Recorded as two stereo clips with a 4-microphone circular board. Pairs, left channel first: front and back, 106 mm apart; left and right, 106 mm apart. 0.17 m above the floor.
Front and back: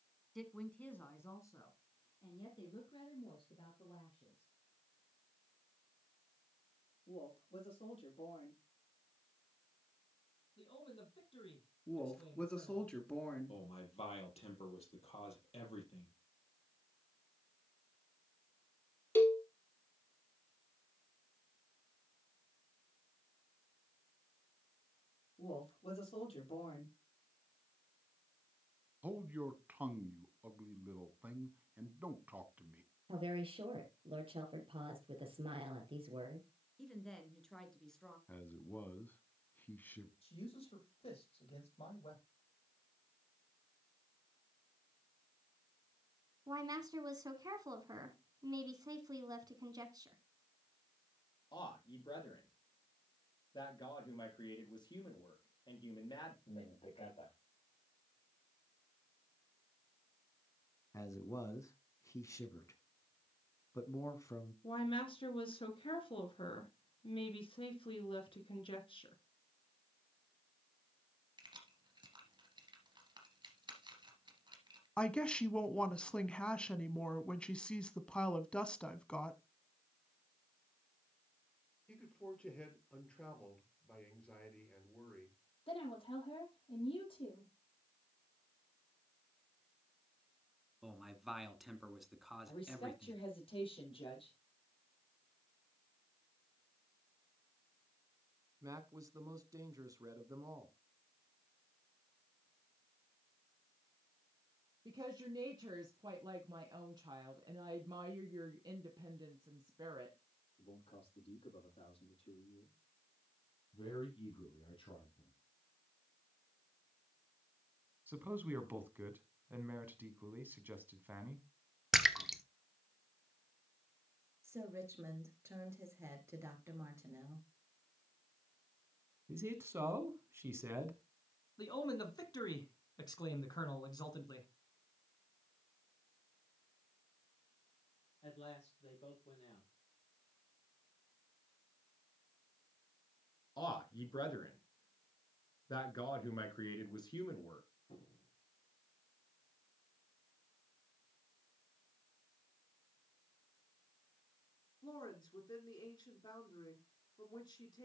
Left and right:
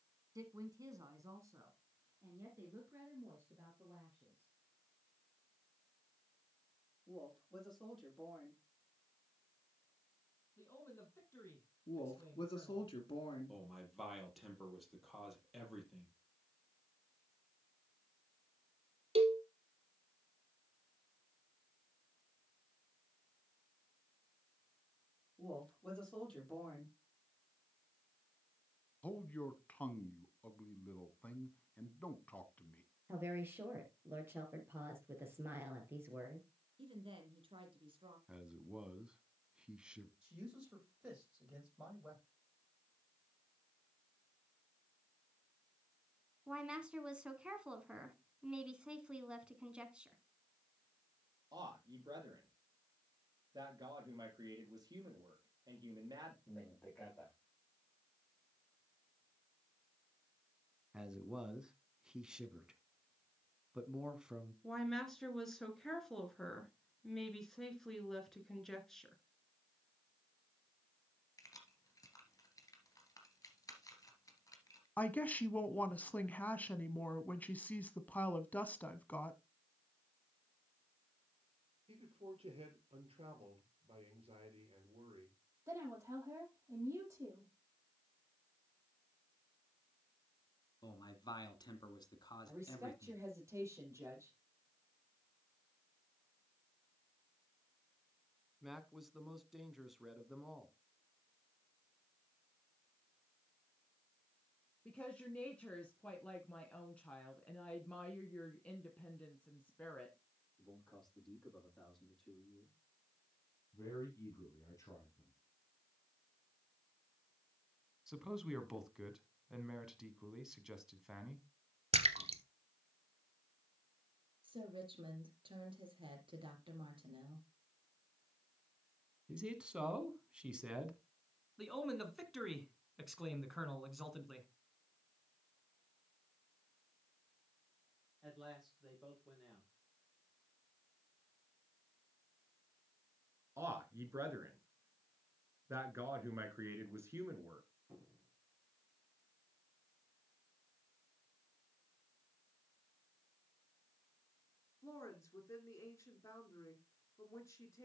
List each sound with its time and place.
0.3 s a woman speaking: 85° right, 1.4 m; by 4.5 s 20° right, 3.5 m
7.1 s a woman speaking: straight ahead, 7 m
10.6 s a man speaking: 25° left, 5.5 m
11.9 s a woman speaking: 70° left, 1.8 m
13.5 s a man speaking: straight ahead, 4.5 m
19.1 s a cowbell: 70° right, 1.4 m
25.4 s a woman speaking: 10° left, 6 m
29.0 s a man speaking: 140° left, 1.1 m
33.1 s a woman speaking: 155° right, 3.5 m
36.8 s a woman speaking: 85° right, 2.5 m
38.3 s a man speaking: 25° right, 1.0 m
40.2 s a man speaking: 10° right, 8 m
46.5 s a woman speaking: 165° right, 1.8 m
51.5 s a man speaking: 40° right, 4.5 m
56.5 s a man speaking: 10° left, 5 m
60.9 s a man speaking: 15° right, 1.4 m
64.6 s a woman speaking: 5° left, 2.5 m
71.4 s keys jangling: 145° left, 2.5 m
75.0 s a woman speaking: 55° left, 1.0 m
81.9 s a man speaking: 80° right, 4 m
85.7 s a woman speaking: 25° right, 6 m
90.8 s a man speaking: 95° left, 1.7 m
92.5 s a woman speaking: 30° right, 4 m
98.6 s a man speaking: 175° right, 1.2 m
104.8 s a woman speaking: 165° left, 1.4 m
110.6 s a man speaking: 5° left, 7 m
113.7 s a man speaking: 30° left, 4 m
118.1 s a man speaking: 165° right, 1.5 m
121.9 s a splash: 95° right, 0.8 m
124.4 s a woman speaking: 120° right, 3.5 m
129.3 s a man speaking: 160° right, 1.5 m
131.6 s a man speaking: straight ahead, 2.0 m
138.2 s a man speaking: straight ahead, 5.5 m
143.6 s a man speaking: 30° right, 2.5 m
147.9 s a squeak: 15° right, 6 m
154.8 s a woman speaking: 35° left, 3 m